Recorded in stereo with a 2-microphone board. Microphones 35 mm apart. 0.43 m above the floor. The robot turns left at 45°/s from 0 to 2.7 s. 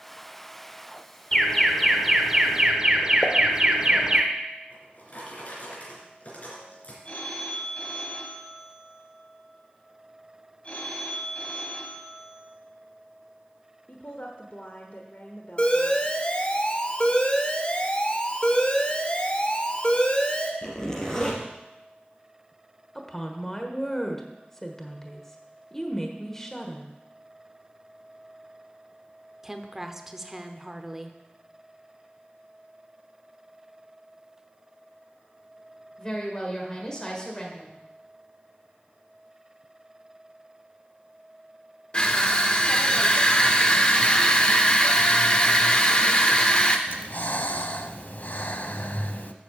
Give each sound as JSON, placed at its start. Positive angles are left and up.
{"t": 1.3, "sound": "an alarm", "azimuth_deg": 25, "distance_m": 1.0}
{"t": 3.2, "sound": "a pop", "side_deg": 30, "distance_m": 1.0}
{"t": 4.7, "sound": "a drawer", "side_deg": 45, "distance_m": 3.0}
{"t": 7.0, "sound": "a phone ringing", "side_deg": 35, "distance_m": 1.9}
{"t": 13.9, "sound": "a woman speaking", "side_deg": 45, "distance_m": 1.0}
{"t": 15.6, "sound": "an alarm", "side_deg": 30, "distance_m": 1.0}
{"t": 20.6, "sound": "a zipper", "side_deg": 15, "distance_m": 2.0}
{"t": 22.9, "sound": "a woman speaking", "side_deg": 10, "distance_m": 1.1}
{"t": 29.4, "sound": "a woman speaking", "side_deg": -10, "distance_m": 0.8}
{"t": 36.0, "sound": "a woman speaking", "side_deg": 20, "distance_m": 1.9}
{"t": 41.9, "sound": "crushing", "side_deg": 30, "distance_m": 0.8}
{"t": 46.9, "sound": "breathing", "side_deg": 55, "distance_m": 0.7}